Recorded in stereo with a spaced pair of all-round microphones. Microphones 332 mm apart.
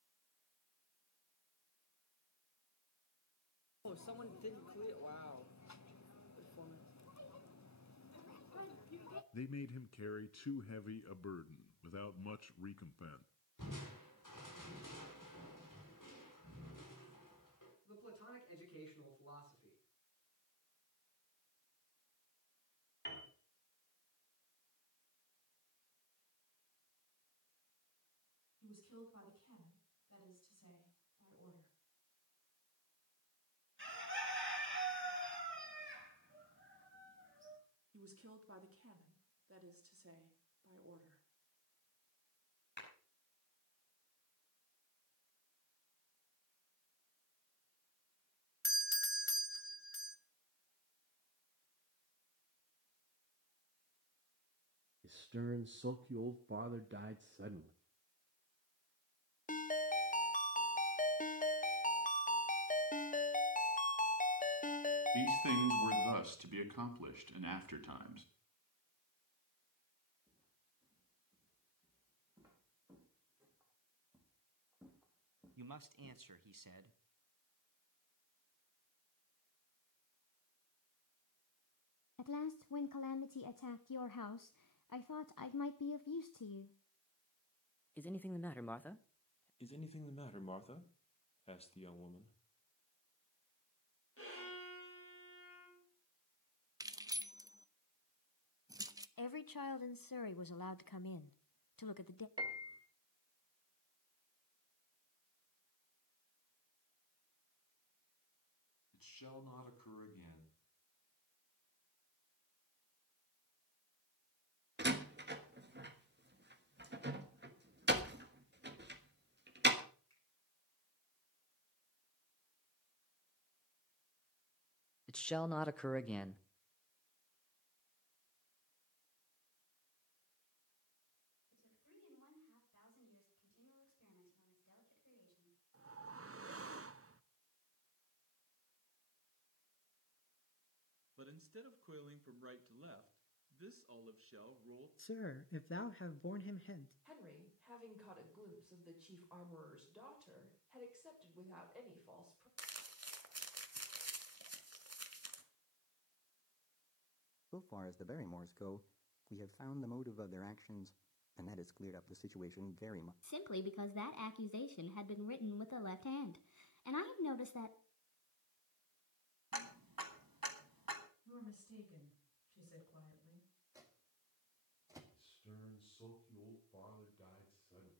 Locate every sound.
3.9 s a microwave: 55° left (ahead or behind), 0.7 m
9.3 s a man speaking: 50° left (ahead or behind), 0.5 m
13.6 s crushing: 65° left (ahead or behind), 5 m
17.9 s a man speaking: 40° left (ahead or behind), 9.5 m
23.1 s a piano: 30° left (ahead or behind), 4.5 m
28.6 s a woman speaking: 50° left (ahead or behind), 9.5 m
33.8 s a bird: 35° right (ahead or behind), 3.5 m
37.9 s a woman speaking: 40° right (ahead or behind), 2.5 m
42.8 s a clap: 30° left (ahead or behind), 9 m
48.6 s a doorbell: 40° left (ahead or behind), 1.0 m
55.0 s a man speaking: 35° right (ahead or behind), 0.9 m
59.5 s a ringtone: 25° left (ahead or behind), 0.6 m
65.1 s a man speaking: 70° right (ahead or behind), 2.5 m
70.3 s footsteps: 15° right (ahead or behind), 7.5 m; by 76.2 s 10° left (ahead or behind), 2.5 m
75.6 s a man speaking: 70° right (ahead or behind), 0.9 m
82.2 s a woman speaking: 70° left (ahead or behind), 0.6 m
88.0 s a man speaking: 5° left (ahead or behind), 0.8 m
89.6 s a man speaking: 15° left (ahead or behind), 1.4 m
94.2 s a violin: 40° left (ahead or behind), 5.5 m
96.8 s keys jangling: 10° right (ahead or behind), 0.6 m
99.2 s a woman speaking: 75° left (ahead or behind), 0.8 m
102.4 s a piano: 10° right (ahead or behind), 1.9 m
108.9 s a man speaking: 75° left (ahead or behind), 3 m
114.8 s a door slam: 30° right (ahead or behind), 1.4 m
120.1 s a finger snap: 40° left (ahead or behind), 9.5 m
125.1 s a man speaking: 5° left (ahead or behind), 0.7 m
131.5 s a woman speaking: 55° left (ahead or behind), 8.5 m
135.7 s a whoosh: 40° right (ahead or behind), 0.5 m
141.2 s a man speaking: 40° right (ahead or behind), 1.4 m
145.0 s a man speaking: 35° left (ahead or behind), 0.9 m
147.1 s a woman speaking: 5° right (ahead or behind), 7 m
152.6 s crumpling: 45° right (ahead or behind), 1.4 m
157.5 s a man speaking: 10° left (ahead or behind), 0.5 m
163.2 s a woman speaking: 60° left (ahead or behind), 0.9 m
169.5 s ticking: 85° right, 2 m
171.2 s a woman speaking: 40° left (ahead or behind), 10 m
173.8 s a microwave: 10° right (ahead or behind), 2 m
175.1 s a man speaking: 15° left (ahead or behind), 4.5 m